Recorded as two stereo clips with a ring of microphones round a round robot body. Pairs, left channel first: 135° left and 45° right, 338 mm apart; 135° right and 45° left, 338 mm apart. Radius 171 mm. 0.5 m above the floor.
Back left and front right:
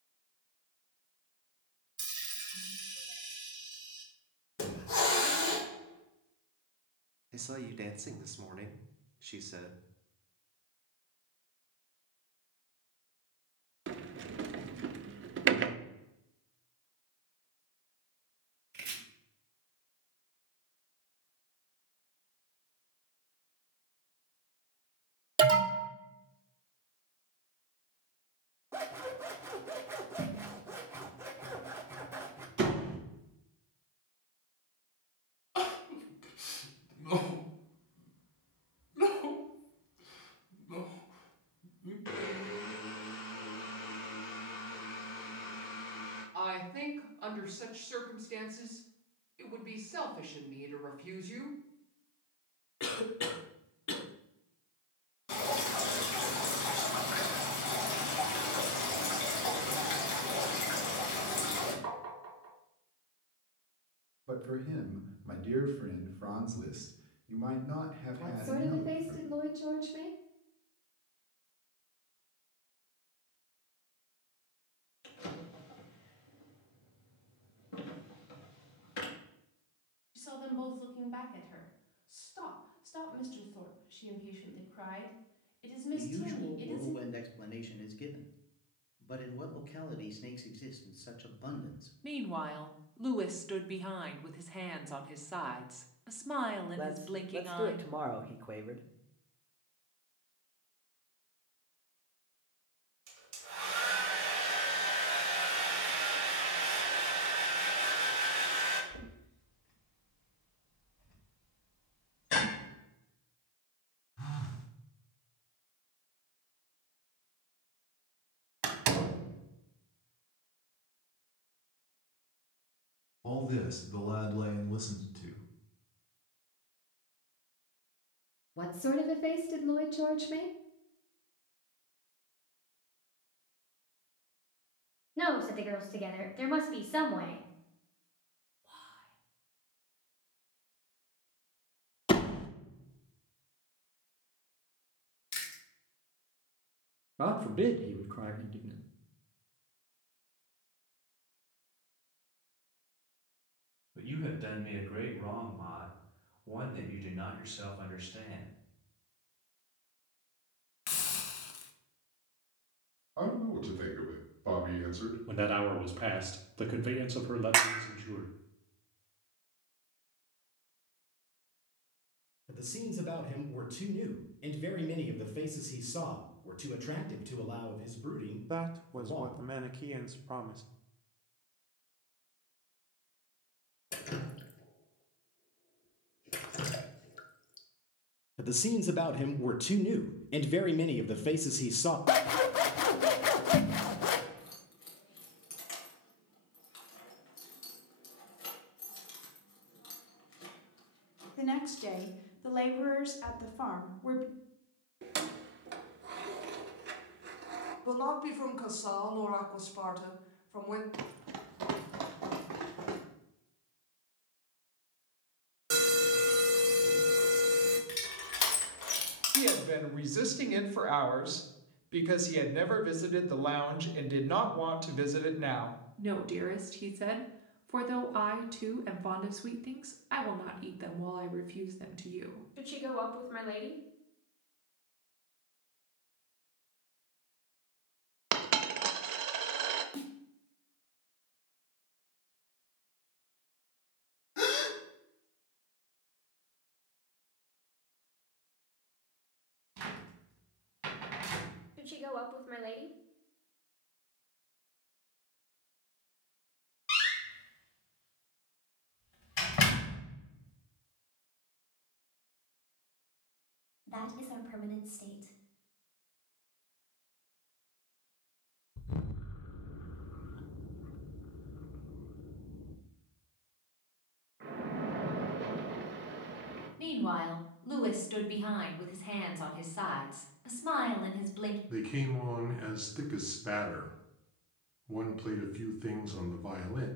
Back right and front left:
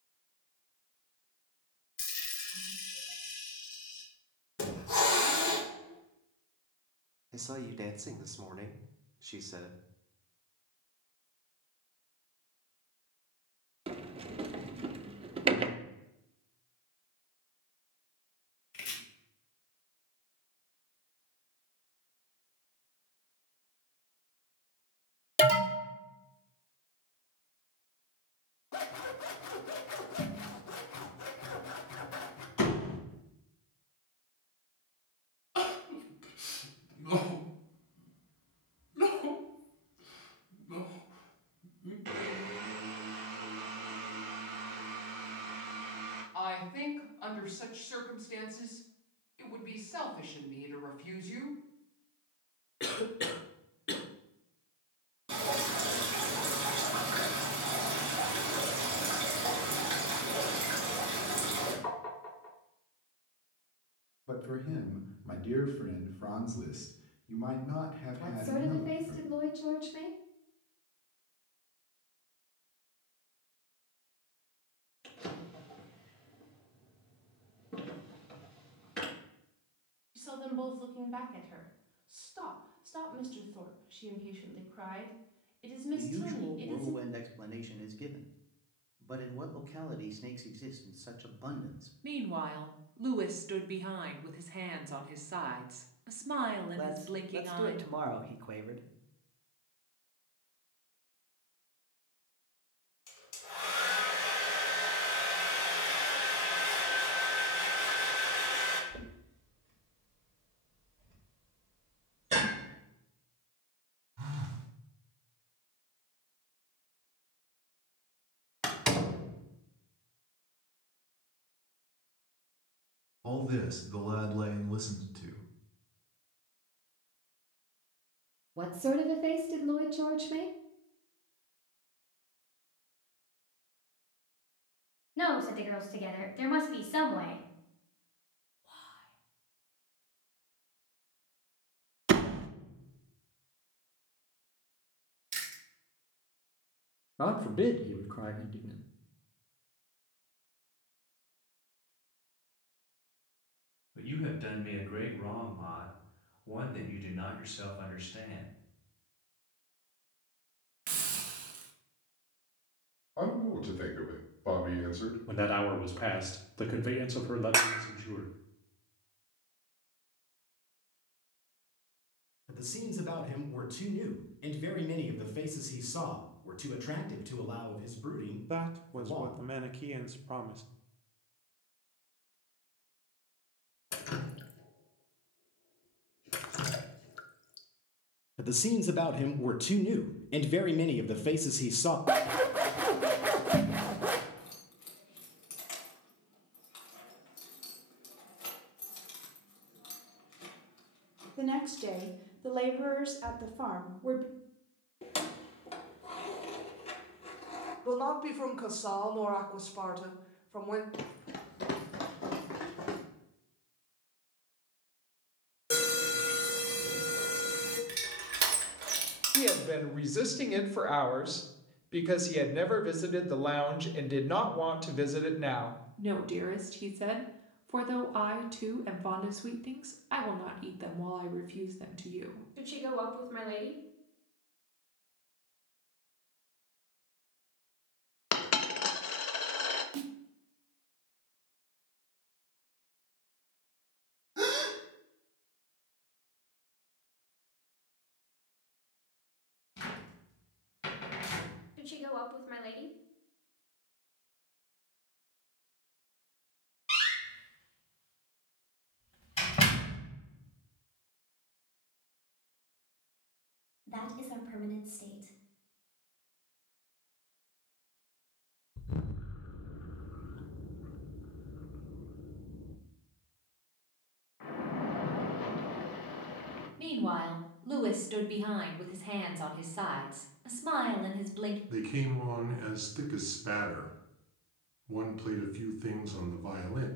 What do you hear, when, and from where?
2.0 s a dropped coin: 125° right, 1.9 m
4.6 s a hiss: straight behind, 2 m
7.3 s a man speaking: 25° right, 0.9 m
13.9 s a sliding door: 20° right, 0.5 m
18.7 s chopping: 105° right, 1.9 m
25.4 s an alarm: 95° right, 1.8 m
28.7 s scissors: 125° right, 1.0 m
32.6 s a door slam: 105° right, 3 m
35.5 s crying: 170° left, 1.7 m
42.0 s a blender: 80° left, 2 m
46.3 s a woman speaking: 110° right, 3.5 m
52.8 s a cough: 170° left, 1.4 m
55.3 s dripping: 120° left, 2.5 m
61.8 s tapping: 55° right, 2.0 m
64.3 s a man speaking: 95° right, 3 m
68.2 s a woman speaking: 125° right, 1.5 m
75.0 s a drawer: 135° left, 3 m
80.2 s a woman speaking: 130° left, 3 m
85.9 s a man speaking: 115° left, 1.2 m
92.0 s a woman speaking: 45° left, 1.0 m
96.8 s a man speaking: 40° left, 1.0 m
103.1 s a hair dryer: 100° right, 2.5 m
108.9 s knocking: 115° left, 4 m
114.2 s a phone buzzing: 80° left, 1.7 m
118.6 s a door slam: 45° right, 1.5 m
123.2 s a man speaking: 80° left, 3.5 m
128.6 s a woman speaking: 105° left, 1.0 m
135.2 s a woman speaking: 140° right, 1.5 m
138.6 s whispering: 130° right, 1.5 m
142.1 s a door slam: 70° left, 0.7 m
145.3 s chewing: 110° left, 2.0 m
147.2 s a man speaking: 75° right, 0.8 m
153.9 s a man speaking: 125° right, 2.5 m
160.9 s a hiss: 110° left, 1.0 m
163.2 s a man speaking: 80° right, 3 m
165.3 s a man speaking: 75° right, 0.9 m
167.5 s a clap: 35° right, 1.2 m
172.5 s a man speaking: 155° right, 1.9 m
178.5 s a man speaking: 10° left, 0.6 m
183.9 s dripping: 165° right, 0.7 m
188.4 s a man speaking: straight behind, 0.7 m
192.1 s scissors: 130° left, 0.6 m
194.4 s keys jangling: 170° right, 2.0 m
201.4 s a woman speaking: 120° left, 1.2 m
203.2 s knocking: 170° right, 2.5 m
205.0 s keys jangling: 75° right, 0.8 m
207.8 s a woman speaking: 140° left, 1.6 m
210.9 s running footsteps: 65° right, 0.7 m; by 213.0 s 80° right, 2 m
215.7 s an alarm: 70° right, 2.5 m
217.9 s crushing: 105° left, 1.7 m
219.3 s a woman speaking: 45° right, 1.2 m
226.0 s a woman speaking: 10° right, 0.9 m
232.6 s a woman speaking: 125° left, 3 m
238.3 s a dropped coin: 85° right, 0.8 m
239.9 s a snare drum: 50° left, 1.0 m
244.4 s a gasp: 125° left, 1.0 m
249.8 s a cupboard door: 75° right, 3 m
251.8 s a woman speaking: 130° right, 1.7 m
256.9 s a door slam: 150° left, 3 m
263.9 s a woman speaking: 160° left, 3 m
268.8 s an explosion: 175° left, 0.6 m
274.4 s a splash: 105° right, 1.1 m
276.8 s a woman speaking: 115° left, 1.8 m
281.7 s a man speaking: 40° left, 1.4 m